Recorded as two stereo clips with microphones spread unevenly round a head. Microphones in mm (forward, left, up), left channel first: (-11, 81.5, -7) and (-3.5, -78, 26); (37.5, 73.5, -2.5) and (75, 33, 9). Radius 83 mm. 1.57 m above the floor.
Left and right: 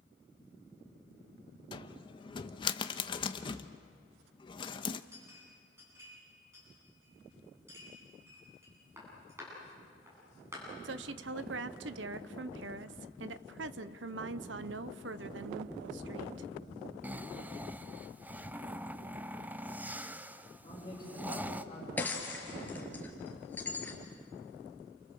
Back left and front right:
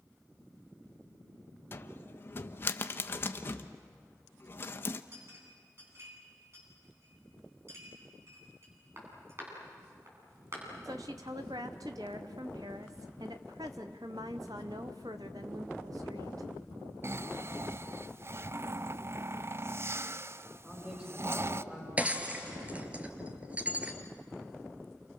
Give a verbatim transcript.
So she telegraphed to Derek from Paris, and at present her mind saw no further than Wimpole Street.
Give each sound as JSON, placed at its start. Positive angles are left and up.
{"t": 1.7, "sound": "a cupboard door", "azimuth_deg": 145, "distance_m": 0.8}
{"t": 5.1, "sound": "a clink", "azimuth_deg": -15, "distance_m": 10.0}
{"t": 10.8, "sound": "a woman speaking", "azimuth_deg": -95, "distance_m": 0.8}
{"t": 17.0, "sound": "snoring", "azimuth_deg": -10, "distance_m": 0.6}
{"t": 20.6, "sound": "a man speaking", "azimuth_deg": 25, "distance_m": 6.5}
{"t": 22.0, "sound": "breaking glass", "azimuth_deg": 5, "distance_m": 3.0}